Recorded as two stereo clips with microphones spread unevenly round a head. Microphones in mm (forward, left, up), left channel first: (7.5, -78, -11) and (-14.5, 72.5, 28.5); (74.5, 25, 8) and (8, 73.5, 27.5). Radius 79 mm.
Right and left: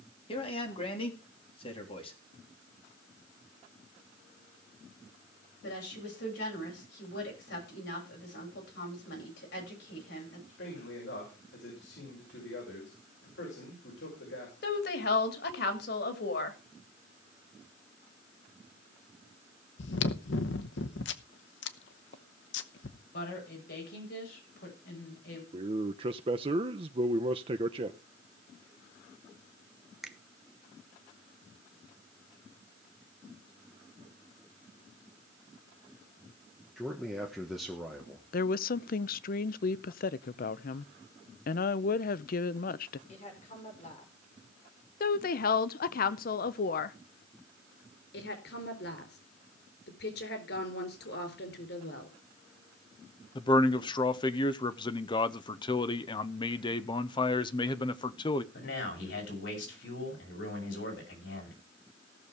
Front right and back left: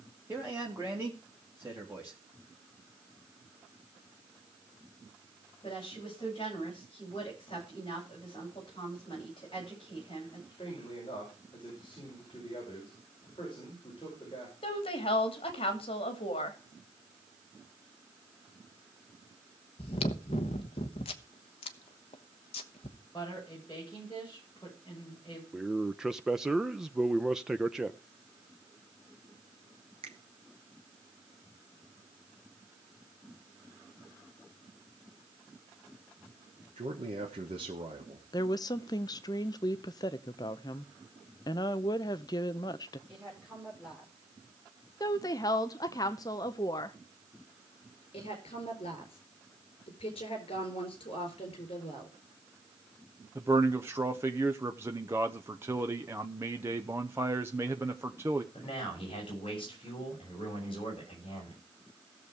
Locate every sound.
0.3 s a man speaking: 135° right, 3.5 m
5.6 s a woman speaking: 95° right, 9 m
10.5 s a man speaking: 90° right, 6 m
14.6 s a woman speaking: 55° right, 2.5 m
19.8 s chewing: 65° right, 0.9 m
23.1 s a woman speaking: 105° right, 7.5 m
25.5 s a man speaking: 75° left, 0.5 m
30.0 s a finger snap: 175° right, 1.2 m
36.8 s a man speaking: 170° right, 1.5 m
38.3 s a woman speaking: 70° right, 0.6 m
43.1 s a woman speaking: 130° right, 5.5 m
45.0 s a woman speaking: 80° right, 0.6 m
48.1 s a woman speaking: 60° right, 4.5 m
53.4 s a man speaking: 140° right, 0.8 m
58.5 s a man speaking: 85° right, 7 m